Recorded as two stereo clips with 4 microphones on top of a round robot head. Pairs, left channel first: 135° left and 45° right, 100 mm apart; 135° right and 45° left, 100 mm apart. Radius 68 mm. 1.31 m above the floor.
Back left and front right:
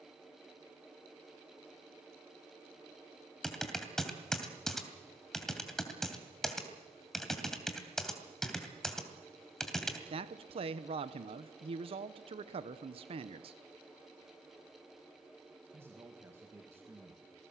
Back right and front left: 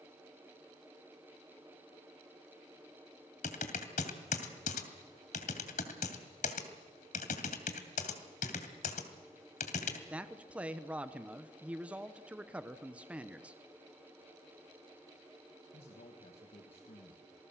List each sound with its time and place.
3.4 s typing on a keyboard: 140° right, 2.5 m
10.1 s a man speaking: 30° right, 1.0 m
15.7 s a man speaking: 115° right, 1.9 m